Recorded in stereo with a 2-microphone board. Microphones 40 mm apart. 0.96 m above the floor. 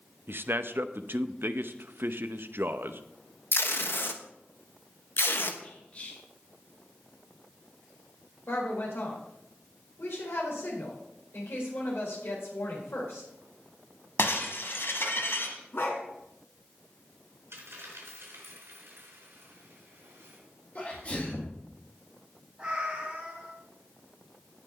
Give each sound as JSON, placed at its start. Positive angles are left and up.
{"t": 0.3, "sound": "a man speaking", "side_deg": -60, "distance_m": 0.7}
{"t": 3.5, "sound": "tape being pulled", "side_deg": 60, "distance_m": 1.0}
{"t": 5.6, "sound": "whispering", "side_deg": 35, "distance_m": 1.7}
{"t": 8.5, "sound": "a woman speaking", "side_deg": 75, "distance_m": 4.5}
{"t": 14.2, "sound": "breaking glass", "side_deg": 65, "distance_m": 1.6}
{"t": 15.7, "sound": "a dog barking", "side_deg": 60, "distance_m": 2.5}
{"t": 17.5, "sound": "a dropped coin", "side_deg": -75, "distance_m": 4.0}
{"t": 20.8, "sound": "a sneeze", "side_deg": 35, "distance_m": 1.7}
{"t": 22.6, "sound": "a cat meowing", "side_deg": -25, "distance_m": 3.5}